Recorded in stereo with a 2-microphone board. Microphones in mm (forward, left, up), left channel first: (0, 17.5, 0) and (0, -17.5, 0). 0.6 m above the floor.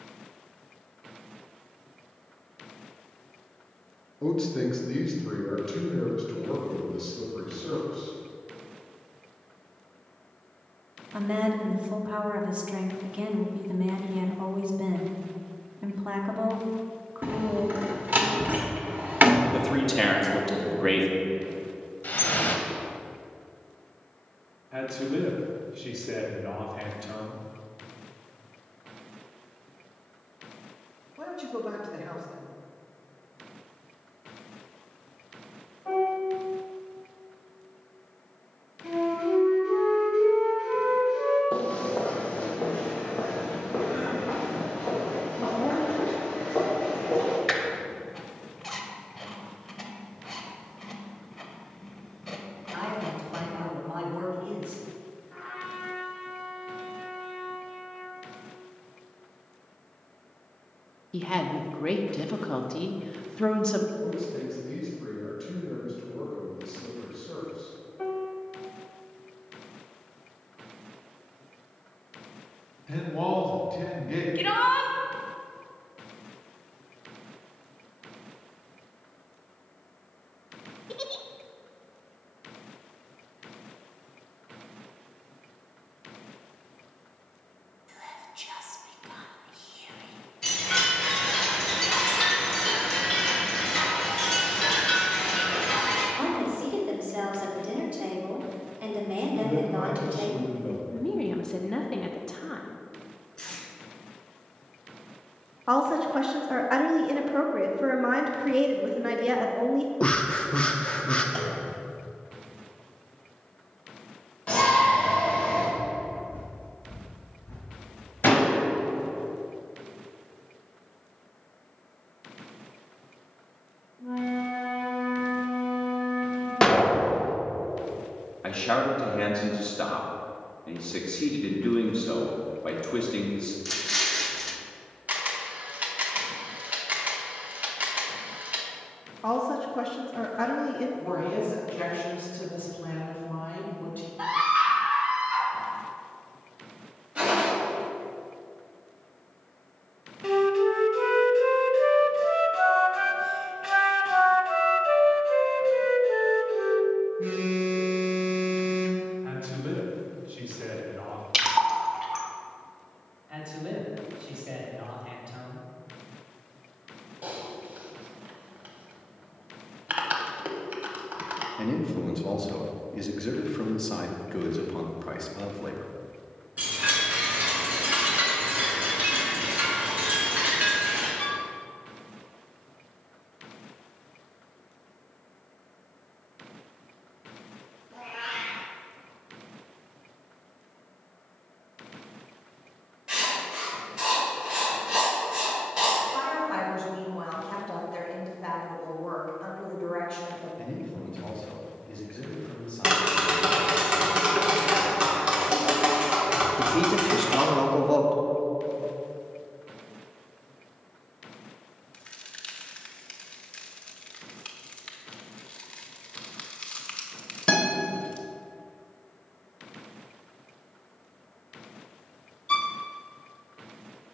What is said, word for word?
Oates thinks these three are too nervous to work over the slippery surface. Ahmed, in the full power of his strength, again will be the man he had always been. Implacable, cruel. The three Terrans looked at him gravely. "Had to live," she said in an offhand tone. "Why don't you go back to the house then?" I want to find out what my work is. He had with great difficulty thrown some... Oates thinks these three are too nervous to work over the slippery surface. Ten walls and ten gates. Get off! Had seated themselves at the dinner table, and Amanda had gone to take... Miriam said nothing at the time. All such questions are utterly inappropriate for a mind created with an idea of only... I shouted to Hansen to stop, and he succeeded in doing so by twisting his... All such questions are utterly in... Were his objections to this plan of mine? Would he... Had to live, she said in an off... Had to live, she said in an offhand tone. An influence also is exerted from the side of goods upon the price of labor. Firefighters, meanwhile, kept up their indefatigable work under the direction of the... An influence also is exerted from the side of... Defeated through strong local vote.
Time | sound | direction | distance
4.2 | a man speaking | 20° left (ahead or behind) | 0.8 m
11.1 | a woman speaking | 35° right (ahead or behind) | 0.7 m
17.2 | a door slam | 65° right (ahead or behind) | 1.2 m
19.5 | a man speaking | 5° left (ahead or behind) | 1.0 m
22.0 | dripping | 65° left (ahead or behind) | 0.7 m
24.7 | a man speaking | 15° right (ahead or behind) | 1.0 m
31.2 | a man speaking | 20° right (ahead or behind) | 1.2 m
35.9 | a piano | 45° left (ahead or behind) | 2.5 m
38.8 | a flute | 15° right (ahead or behind) | 1.6 m
41.5 | footsteps | 40° left (ahead or behind) | 0.8 m
47.5 | a squeak | 10° left (ahead or behind) | 0.9 m
52.7 | a man speaking | 55° right (ahead or behind) | 2.0 m
55.3 | a trumpet | 10° right (ahead or behind) | 3 m
61.1 | a woman speaking | 25° left (ahead or behind) | 0.6 m
64.0 | a man speaking | 10° left (ahead or behind) | 2 m
68.0 | a piano | 30° left (ahead or behind) | 0.8 m
72.9 | a man speaking | 25° left (ahead or behind) | 1.5 m
74.3 | a shout | 50° left (ahead or behind) | 0.9 m
80.9 | a giggle | 25° left (ahead or behind) | 0.5 m
87.9 | whispering | 15° right (ahead or behind) | 0.6 m
90.4 | a chime | 15° left (ahead or behind) | 2.5 m
96.2 | a woman speaking | 45° right (ahead or behind) | 1.8 m
99.3 | a man speaking | 40° left (ahead or behind) | 2.5 m
100.9 | a woman speaking | 20° left (ahead or behind) | 0.5 m
103.4 | tape being pulled | 20° left (ahead or behind) | 1.6 m
105.7 | a woman speaking | 20° right (ahead or behind) | 0.6 m
110.0 | breathing | 35° left (ahead or behind) | 0.7 m
111.3 | a clunk | 35° left (ahead or behind) | 0.9 m
114.5 | a shout | 35° left (ahead or behind) | 2.5 m
115.8 | footsteps | 65° left (ahead or behind) | 1.6 m
118.2 | a door slam | 75° left (ahead or behind) | 3 m
124.0 | a flute | 10° left (ahead or behind) | 2 m
126.6 | an explosion | 20° left (ahead or behind) | 0.6 m
128.4 | a man speaking | 30° left (ahead or behind) | 0.7 m
133.7 | an explosion | 10° left (ahead or behind) | 0.8 m
135.1 | a camera shutter | 50° right (ahead or behind) | 0.8 m
139.2 | a woman speaking | 10° left (ahead or behind) | 0.7 m
141.0 | a woman speaking | 65° left (ahead or behind) | 3 m
144.2 | a scream | 35° right (ahead or behind) | 2.5 m
147.2 | a gunshot | 35° right (ahead or behind) | 2.5 m
150.2 | a flute | 15° right (ahead or behind) | 0.5 m
157.2 | a phone buzzing | 75° right (ahead or behind) | 1.1 m
159.2 | a man speaking | 55° right (ahead or behind) | 1.6 m
161.3 | a splash | 15° right (ahead or behind) | 1.0 m
163.3 | a man speaking | 35° right (ahead or behind) | 1.6 m
167.2 | typing on a keyboard | 60° right (ahead or behind) | 0.8 m
171.6 | a man speaking | 15° left (ahead or behind) | 0.8 m
176.6 | a chime | 50° right (ahead or behind) | 1.9 m
181.2 | a violin | 60° left (ahead or behind) | 0.8 m
187.9 | a cat meowing | centre (ahead or behind) | 2 m
193.1 | writing | 25° right (ahead or behind) | 2.5 m
196.1 | a woman speaking | 20° left (ahead or behind) | 2.5 m
200.6 | a man speaking | 35° left (ahead or behind) | 1.3 m
202.8 | tapping | 35° right (ahead or behind) | 1.3 m
206.6 | a man speaking | 5° left (ahead or behind) | 0.8 m
211.9 | a crack | 35° left (ahead or behind) | 0.7 m
217.5 | a guitar | 25° left (ahead or behind) | 1.5 m
222.5 | a violin | 35° left (ahead or behind) | 0.7 m